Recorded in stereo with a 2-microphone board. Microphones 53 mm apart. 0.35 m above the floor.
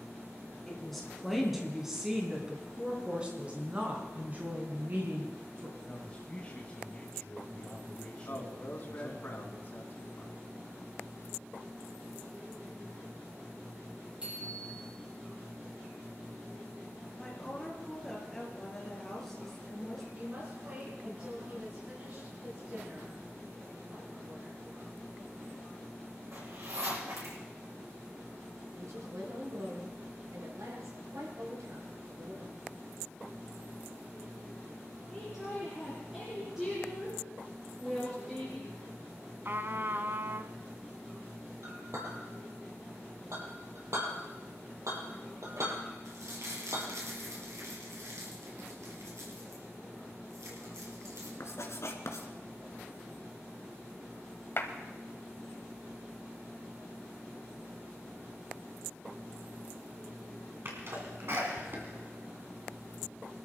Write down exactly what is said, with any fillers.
It was plain to be seen that the poor horse was not enjoying the meeting. Now, the species in nature of the operation. Oh, those red brown. My owner pulled up at one of the houses, and must, you must wait until he has finished his dinner. We just went on going, and at last, quite over time. He don't have any dinner, wailed Edie. Ah.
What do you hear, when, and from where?
0.7 s a woman speaking: 5° left (ahead or behind), 4 m; by 5.8 s 45° right (ahead or behind), 4.5 m
5.8 s a man speaking: 20° left (ahead or behind), 1.7 m
8.2 s a man speaking: 45° left (ahead or behind), 3 m
14.2 s a bicycle bell: 20° right (ahead or behind), 8.5 m
17.2 s a woman speaking: 5° left (ahead or behind), 5.5 m
20.1 s a woman speaking: 40° right (ahead or behind), 4.5 m
26.3 s a zipper: 75° right (ahead or behind), 7.5 m
28.7 s a woman speaking: 80° right, 6.5 m
35.1 s a woman speaking: 10° right (ahead or behind), 4.5 m
39.5 s a trumpet: 50° right (ahead or behind), 0.7 m
41.6 s a clink: 85° right, 5.5 m
46.0 s crumpling: 75° right (ahead or behind), 5 m
51.4 s writing: 65° left (ahead or behind), 1.8 m
54.6 s a clap: 55° left (ahead or behind), 1.5 m
60.6 s a sneeze: 55° right (ahead or behind), 2.5 m